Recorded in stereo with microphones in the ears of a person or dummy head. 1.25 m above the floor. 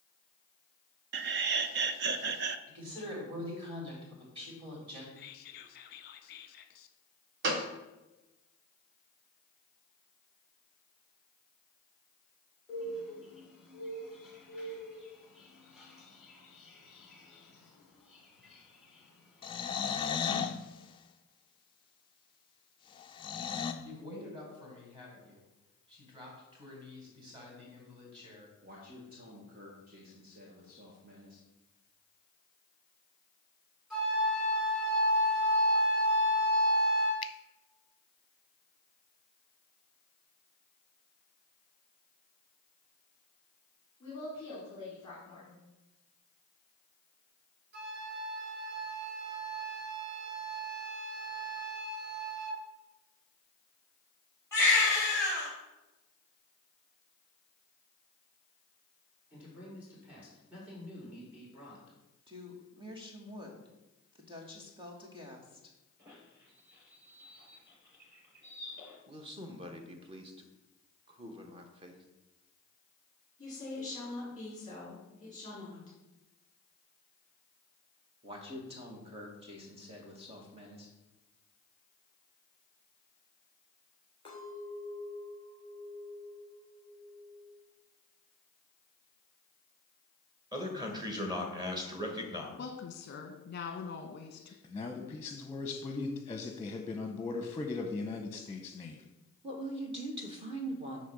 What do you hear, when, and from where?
1.1 s laughter: 55° right (ahead or behind), 0.7 m
2.7 s a woman speaking: 30° right (ahead or behind), 3.5 m
5.2 s whispering: 45° left (ahead or behind), 0.9 m
7.4 s a gunshot: 70° right (ahead or behind), 1.0 m
12.7 s a bird: 5° right (ahead or behind), 2.0 m
19.4 s snoring: 20° left (ahead or behind), 0.5 m
23.8 s a man speaking: 25° right (ahead or behind), 4 m
28.6 s a man speaking: 45° right (ahead or behind), 1.6 m
33.9 s a flute: 5° right (ahead or behind), 3 m
37.2 s a finger snap: 30° left (ahead or behind), 0.7 m
44.0 s a woman speaking: 20° left (ahead or behind), 3 m
47.7 s a flute: 60° right (ahead or behind), 1.4 m
54.5 s a baby crying: 10° left (ahead or behind), 4.5 m
59.3 s a man speaking: 10° right (ahead or behind), 3.5 m
62.3 s a woman speaking: 25° right (ahead or behind), 1.4 m
66.0 s a squeak: 20° right (ahead or behind), 4 m
69.1 s a man speaking: 30° right (ahead or behind), 1.1 m
73.4 s a woman speaking: 20° left (ahead or behind), 5 m
78.2 s a man speaking: 30° right (ahead or behind), 1.7 m
84.2 s a clink: 25° left (ahead or behind), 3.5 m
90.5 s a man speaking: 20° right (ahead or behind), 1.8 m
92.6 s a woman speaking: 50° left (ahead or behind), 0.9 m
94.6 s a man speaking: 20° left (ahead or behind), 0.7 m
99.4 s a woman speaking: 30° right (ahead or behind), 1.1 m